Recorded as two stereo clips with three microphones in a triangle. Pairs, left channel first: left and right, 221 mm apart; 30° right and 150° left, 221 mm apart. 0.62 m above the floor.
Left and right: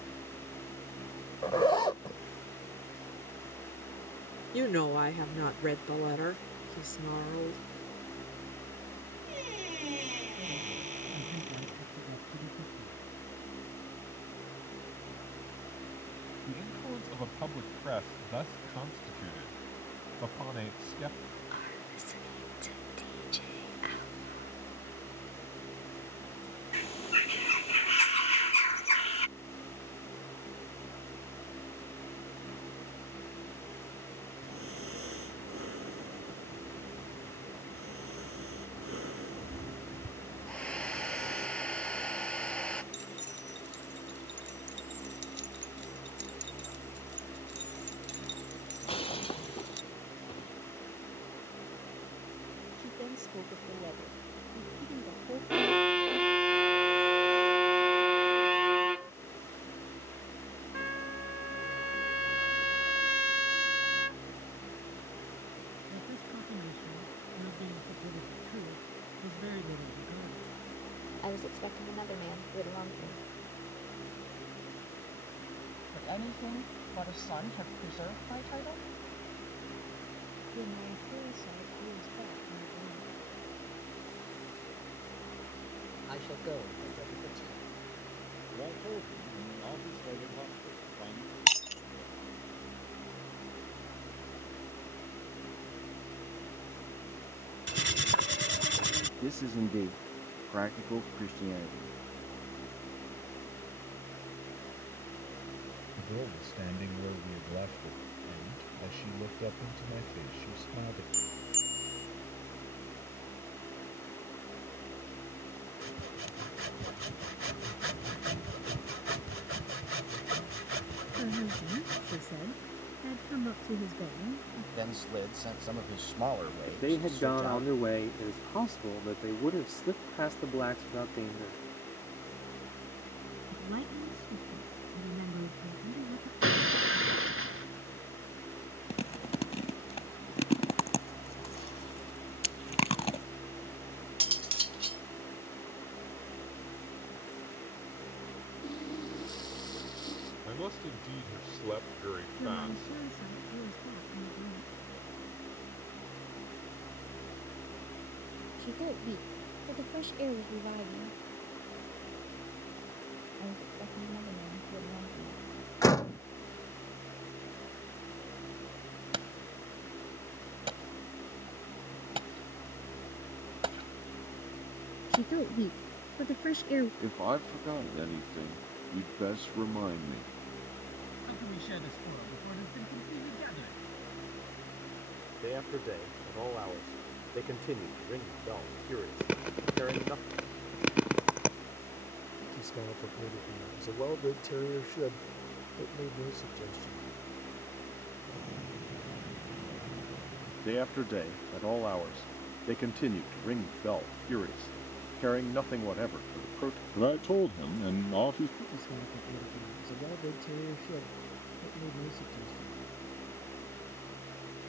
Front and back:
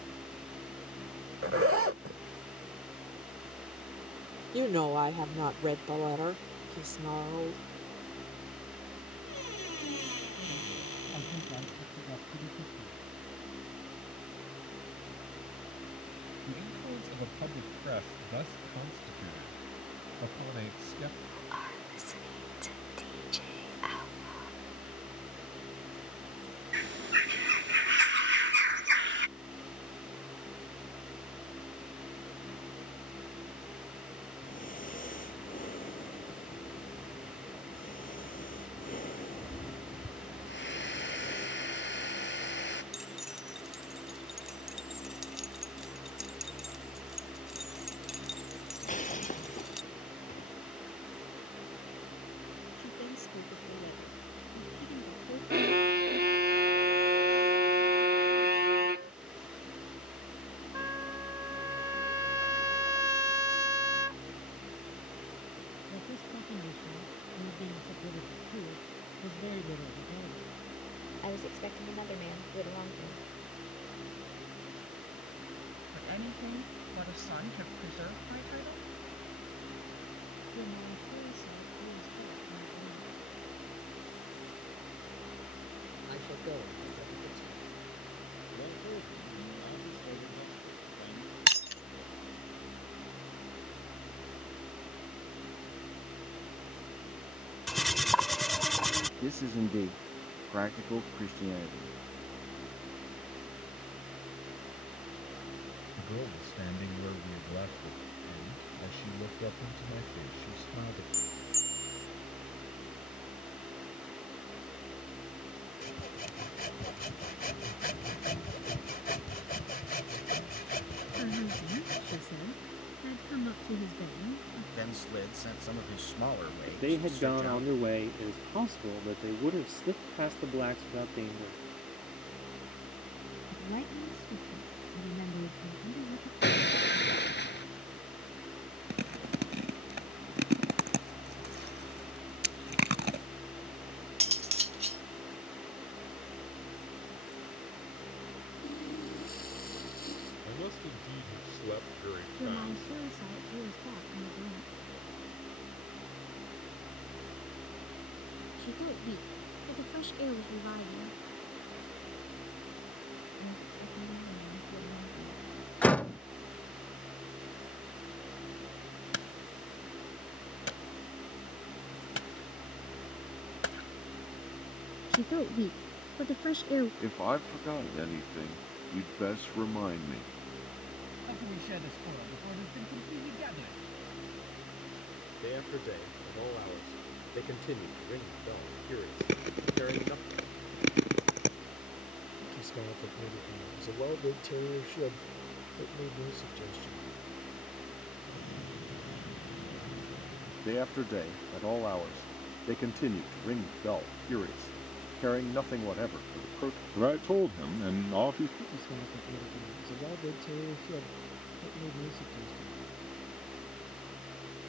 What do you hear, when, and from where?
1.4 s a zipper: 160° left
4.5 s a woman speaking: 90° left
9.2 s a squeak: 35° right
11.1 s a man speaking: 100° right
16.5 s a man speaking: 175° right
21.3 s whispering: 60° left
26.7 s a bird: 145° left
34.4 s breathing: 80° right
40.5 s a hair dryer: 5° left
42.9 s keys jangling: 120° right
48.8 s breaking glass: 25° left
52.8 s a woman speaking: 20° right
55.5 s a violin: 175° right
60.7 s a trumpet: 75° left
65.9 s a man speaking: 90° right
71.2 s a woman speaking: 25° left
75.9 s a woman speaking: 160° left
80.5 s a woman speaking: 35° right
86.1 s a man speaking: straight behind
88.5 s a man speaking: 5° right
91.5 s breaking glass: 145° left
97.7 s cutlery clinking: 120° right
99.2 s a man speaking: 150° right
106.0 s a man speaking: 50° right
111.1 s a bell: 105° right
115.8 s sawing: 75° right
121.2 s a woman speaking: 10° right
124.7 s a man speaking: 20° right
126.7 s a man speaking: 150° left
133.5 s a woman speaking: 80° right
136.4 s breaking glass: 70° right
138.9 s chewing: 145° left
144.2 s cutlery clinking: 150° right
148.6 s a running tap: 20° left
150.4 s a man speaking: 5° right
152.4 s a woman speaking: 75° left
158.6 s a woman speaking: 35° right
163.4 s a woman speaking: 20° right
165.8 s a door slam: 40° left
169.1 s hammering: 25° right
175.1 s a woman speaking: 40° left
177.0 s a man speaking: 100° right
181.3 s a man speaking: 105° left
185.4 s a man speaking: 10° right
189.2 s chewing: 175° right
192.4 s a man speaking: 15° left
198.3 s an explosion: 10° right
200.7 s a man speaking: 20° left
206.9 s a man speaking: 80° left
208.6 s a man speaking: 40° left